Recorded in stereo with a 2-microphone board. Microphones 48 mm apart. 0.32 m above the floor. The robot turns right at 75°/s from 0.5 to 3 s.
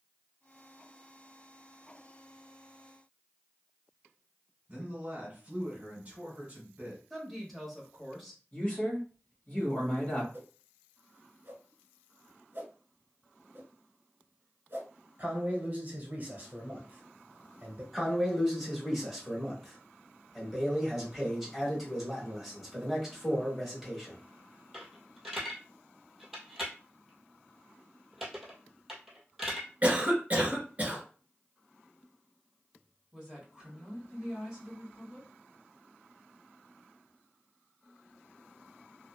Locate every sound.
4.7 s a man speaking: 25° right (ahead or behind), 1.5 m
7.1 s a woman speaking: centre (ahead or behind), 1.0 m
8.5 s a man speaking: 35° left (ahead or behind), 1.6 m
10.3 s a whoosh: 50° right (ahead or behind), 0.8 m
15.2 s a man speaking: 35° right (ahead or behind), 1.1 m
17.9 s a man speaking: centre (ahead or behind), 1.3 m
24.7 s a dropped coin: 5° right (ahead or behind), 1.1 m
29.8 s a cough: 35° right (ahead or behind), 1.8 m
33.1 s a woman speaking: 15° right (ahead or behind), 1.7 m